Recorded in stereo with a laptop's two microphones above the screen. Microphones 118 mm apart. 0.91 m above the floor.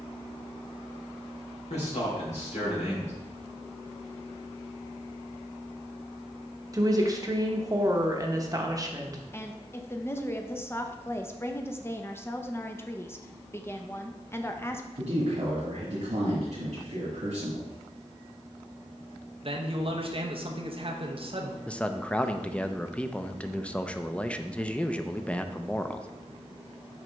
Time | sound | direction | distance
1.7 | a man speaking | 70° left (ahead or behind) | 3 m
6.7 | a woman speaking | 30° right (ahead or behind) | 0.9 m
9.3 | a woman speaking | 20° left (ahead or behind) | 0.7 m
15.0 | a man speaking | 75° right (ahead or behind) | 1.7 m
19.4 | a man speaking | 50° right (ahead or behind) | 0.7 m
21.7 | a man speaking | 10° left (ahead or behind) | 0.5 m